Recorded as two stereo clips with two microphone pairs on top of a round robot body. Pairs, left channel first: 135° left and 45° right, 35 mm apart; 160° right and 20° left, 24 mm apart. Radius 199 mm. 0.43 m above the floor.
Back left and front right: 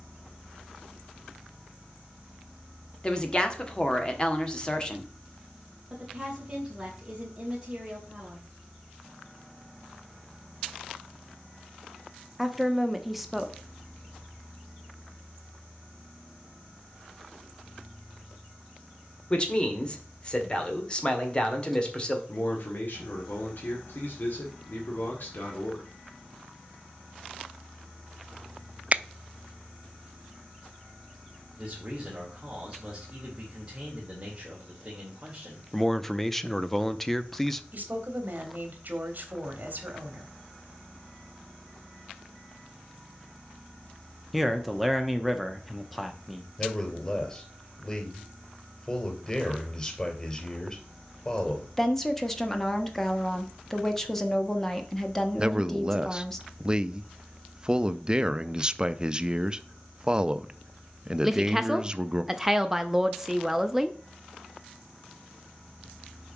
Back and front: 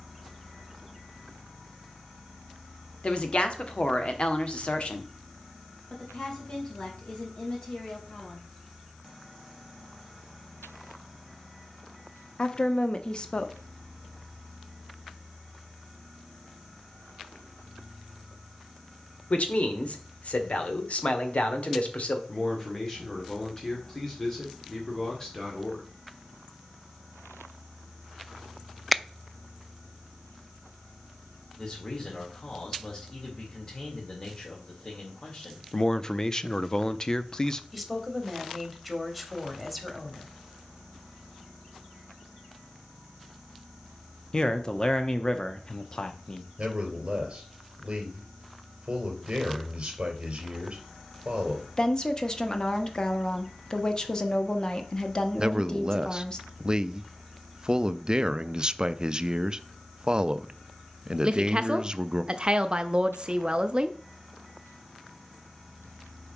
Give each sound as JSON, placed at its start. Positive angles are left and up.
{"t": 3.0, "sound": "a woman speaking", "azimuth_deg": -165, "distance_m": 1.8}
{"t": 5.9, "sound": "a woman speaking", "azimuth_deg": -120, "distance_m": 3.0}
{"t": 12.4, "sound": "a woman speaking", "azimuth_deg": -130, "distance_m": 1.1}
{"t": 19.3, "sound": "a man speaking", "azimuth_deg": -165, "distance_m": 1.9}
{"t": 22.3, "sound": "a man speaking", "azimuth_deg": 135, "distance_m": 2.0}
{"t": 28.9, "sound": "a finger snap", "azimuth_deg": -75, "distance_m": 0.6}
{"t": 31.6, "sound": "a man speaking", "azimuth_deg": -110, "distance_m": 2.5}
{"t": 35.7, "sound": "a man speaking", "azimuth_deg": -150, "distance_m": 0.9}
{"t": 37.7, "sound": "a woman speaking", "azimuth_deg": -75, "distance_m": 2.0}
{"t": 44.3, "sound": "a man speaking", "azimuth_deg": -135, "distance_m": 1.3}
{"t": 46.6, "sound": "a man speaking", "azimuth_deg": 65, "distance_m": 3.5}
{"t": 51.8, "sound": "a woman speaking", "azimuth_deg": -155, "distance_m": 1.4}
{"t": 55.4, "sound": "a man speaking", "azimuth_deg": -5, "distance_m": 0.7}
{"t": 61.2, "sound": "a woman speaking", "azimuth_deg": 30, "distance_m": 0.8}